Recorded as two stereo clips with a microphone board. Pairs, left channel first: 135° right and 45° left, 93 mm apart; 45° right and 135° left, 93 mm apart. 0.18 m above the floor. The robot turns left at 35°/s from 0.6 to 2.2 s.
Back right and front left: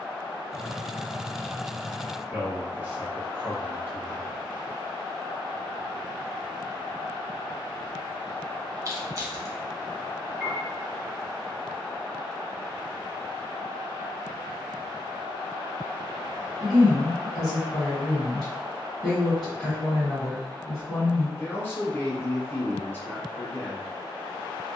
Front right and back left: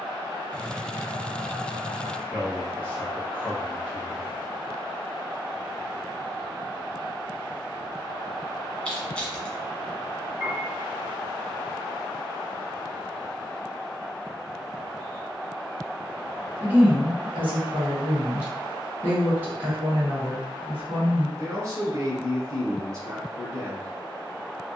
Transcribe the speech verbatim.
Go is like a cardinal to me. Again, as if by agreement, they looked at one another with one. It also gave the Athenians back their dead.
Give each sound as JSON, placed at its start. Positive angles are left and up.
{"t": 2.0, "sound": "a man speaking", "azimuth_deg": 20, "distance_m": 1.3}
{"t": 8.8, "sound": "crushing", "azimuth_deg": 30, "distance_m": 0.8}
{"t": 10.4, "sound": "a piano", "azimuth_deg": 85, "distance_m": 1.8}
{"t": 16.6, "sound": "a woman speaking", "azimuth_deg": 145, "distance_m": 1.3}
{"t": 21.4, "sound": "a man speaking", "azimuth_deg": 165, "distance_m": 1.5}